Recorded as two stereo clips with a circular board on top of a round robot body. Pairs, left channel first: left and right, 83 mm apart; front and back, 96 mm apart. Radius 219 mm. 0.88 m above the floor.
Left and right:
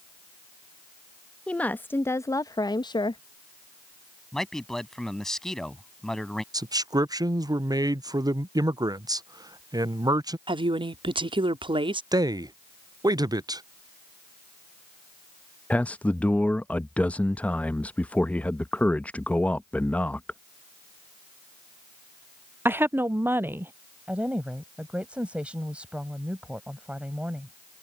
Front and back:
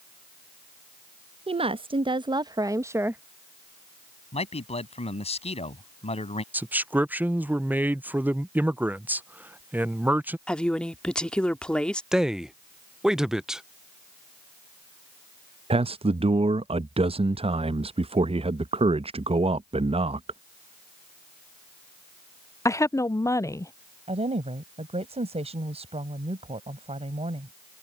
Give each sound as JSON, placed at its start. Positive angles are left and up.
{"t": 1.5, "sound": "a woman speaking", "azimuth_deg": 165}
{"t": 4.3, "sound": "a man speaking", "azimuth_deg": 5}
{"t": 6.5, "sound": "a man speaking", "azimuth_deg": -110}
{"t": 10.5, "sound": "a woman speaking", "azimuth_deg": -80}
{"t": 12.1, "sound": "a man speaking", "azimuth_deg": -95}
{"t": 15.7, "sound": "a man speaking", "azimuth_deg": 165}
{"t": 22.6, "sound": "a woman speaking", "azimuth_deg": -40}
{"t": 24.1, "sound": "a woman speaking", "azimuth_deg": -170}